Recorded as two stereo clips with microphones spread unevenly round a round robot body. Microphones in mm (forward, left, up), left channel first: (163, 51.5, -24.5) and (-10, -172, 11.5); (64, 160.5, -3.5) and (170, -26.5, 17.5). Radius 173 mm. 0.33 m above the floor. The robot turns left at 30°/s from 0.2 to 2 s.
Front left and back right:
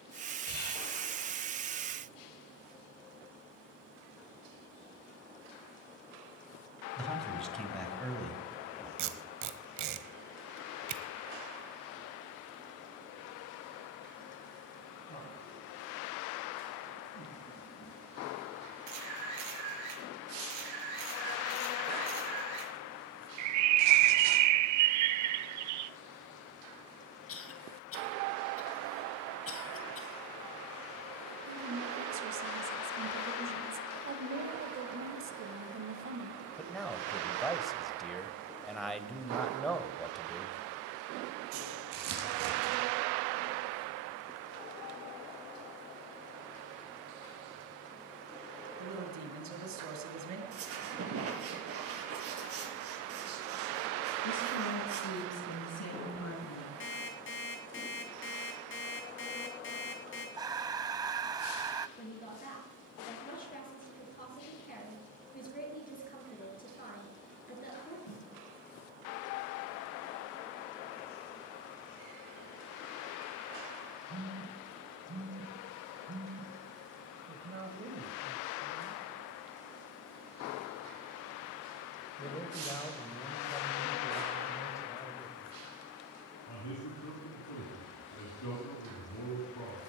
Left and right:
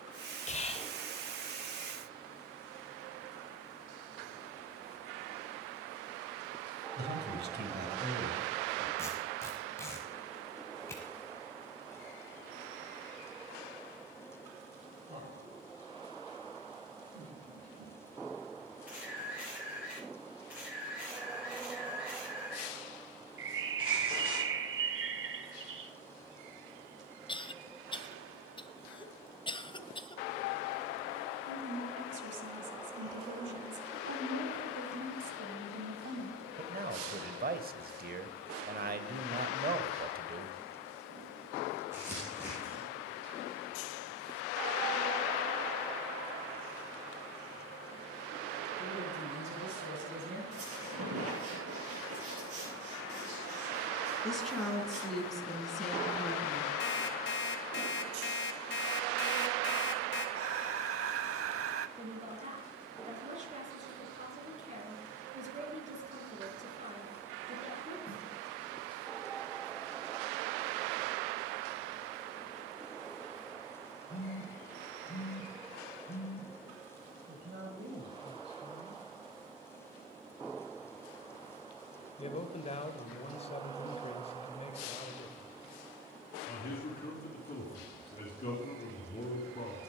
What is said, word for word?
The hunters came back early. Devices, dear, and I do not know what to do. Little demons are the source of his madness. This child sleeps in the same apartment. When he got out, as much rest as he could possibly carry, his greatly discomforted to find that he couldn't. They opened out and then suddenly they were out of it. On his return to the Philippines, his government was a global problem.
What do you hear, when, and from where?
0.5 s whispering: 85° left, 1.6 m; by 0.9 s 75° left, 1.6 m
7.0 s a man speaking: 30° right, 2 m
9.0 s tape being pulled: 165° right, 0.9 m
15.1 s laughter: straight ahead, 9.5 m
18.9 s a camera shutter: 145° right, 5.5 m
23.4 s a bird: 105° right, 0.5 m
27.3 s a cough: 60° left, 1.7 m
31.5 s a woman speaking: 90° right, 1.6 m
36.6 s a man speaking: 30° right, 1.2 m
41.9 s crumpling: 145° right, 4 m
48.8 s a woman speaking: 115° right, 3 m
50.5 s a squeak: 95° right, 5 m
54.2 s a woman speaking: 30° left, 3.5 m
56.8 s an alarm clock: 100° left, 1.7 m
60.4 s breathing: 50° right, 0.7 m
62.0 s a woman speaking: 5° right, 5.5 m
68.1 s a snare drum: 20° left, 6.5 m
74.1 s a phone buzzing: 175° left, 3.5 m
77.3 s a man speaking: 90° right, 2.0 m
82.2 s a man speaking: 110° left, 1.2 m
86.5 s a man speaking: 65° left, 4 m